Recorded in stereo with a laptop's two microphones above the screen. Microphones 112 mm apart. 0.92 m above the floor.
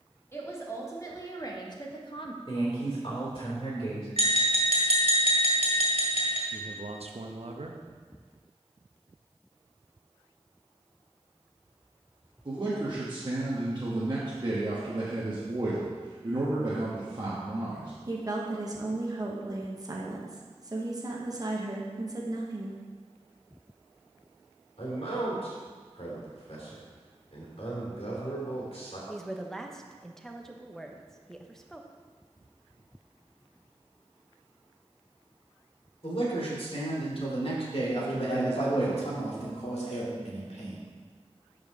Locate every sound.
0.3 s a woman speaking: 20° left (ahead or behind), 2 m; by 2.4 s 50° left (ahead or behind), 1.0 m
2.5 s a man speaking: 55° left (ahead or behind), 3 m
4.2 s tapping: 65° right (ahead or behind), 1.9 m
6.5 s a man speaking: 65° right (ahead or behind), 0.8 m
12.4 s a man speaking: 40° right (ahead or behind), 1.0 m
18.1 s a woman speaking: 35° right (ahead or behind), 1.1 m
24.8 s a man speaking: 65° left (ahead or behind), 3 m
29.1 s a woman speaking: 5° left (ahead or behind), 0.8 m
36.0 s a man speaking: 60° left (ahead or behind), 2.5 m
38.0 s a man speaking: 75° left (ahead or behind), 2 m